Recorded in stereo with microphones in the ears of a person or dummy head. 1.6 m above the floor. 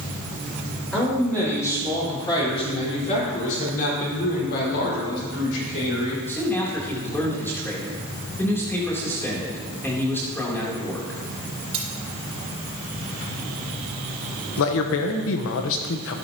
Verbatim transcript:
How many small proprietors and manufacturers have now been ruined by larger ones through chicanery? Soon after he learned his trade, the newspaper suspended, and he was thrown out of work. Let your bearing be modestly covered.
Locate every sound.
0.9 s a man speaking: 5° left (ahead or behind), 5 m; by 6.2 s 75° left (ahead or behind), 6.5 m
6.3 s a man speaking: 10° left (ahead or behind), 3.5 m
11.7 s cutlery clinking: 30° right (ahead or behind), 3 m
14.6 s a man speaking: 75° left (ahead or behind), 1.1 m